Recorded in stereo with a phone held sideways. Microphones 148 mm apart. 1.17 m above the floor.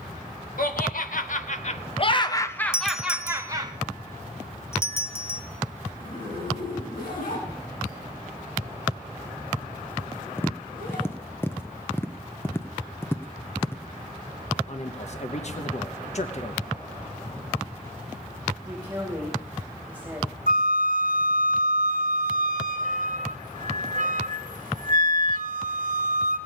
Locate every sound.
0.6 s laughter: 75° left (ahead or behind), 1.4 m; by 3.7 s 30° right (ahead or behind), 1.0 m
2.7 s a doorbell: 20° left (ahead or behind), 1.0 m
6.0 s a zipper: 85° left, 5 m
10.4 s tapping: 15° left (ahead or behind), 0.7 m
14.7 s a man speaking: 50° left (ahead or behind), 0.9 m
18.6 s a woman speaking: 10° right (ahead or behind), 2.5 m
20.5 s a flute: 60° right (ahead or behind), 1.3 m